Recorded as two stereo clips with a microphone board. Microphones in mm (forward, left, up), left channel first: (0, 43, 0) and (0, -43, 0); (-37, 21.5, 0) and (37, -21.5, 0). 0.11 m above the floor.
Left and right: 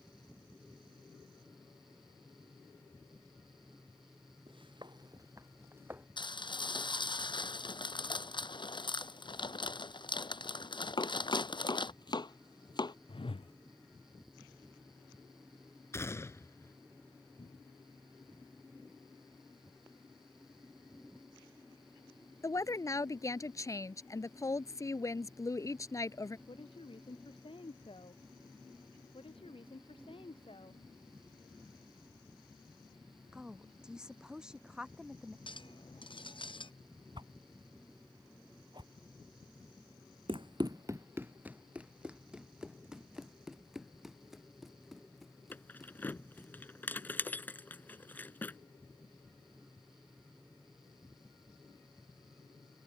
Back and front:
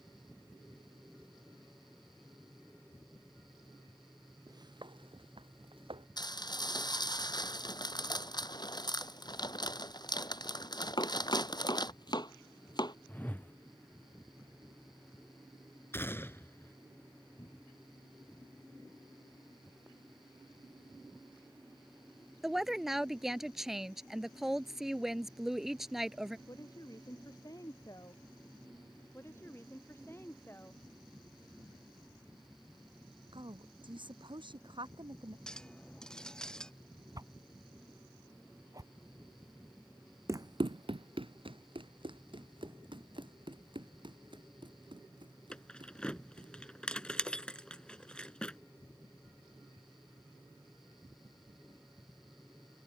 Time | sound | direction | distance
4.5 | footsteps | 80° right | ?
6.2 | dishes clattering | 115° left | ?
11.0 | chopping | 120° left | ?
13.1 | a whoosh | 80° left | ?
15.9 | a gunshot | 115° left | ?
17.4 | a cupboard door | 110° left | ?
22.4 | a woman speaking | 55° left | ?
26.5 | a woman speaking | 105° left | ?
29.1 | a woman speaking | 85° left | ?
33.3 | a woman speaking | 5° right | ?
35.5 | a clink | 70° left | ?
37.2 | a whoosh | 70° right | ?
40.3 | running footsteps | 85° right | ?
45.5 | keys jangling | 90° left | ?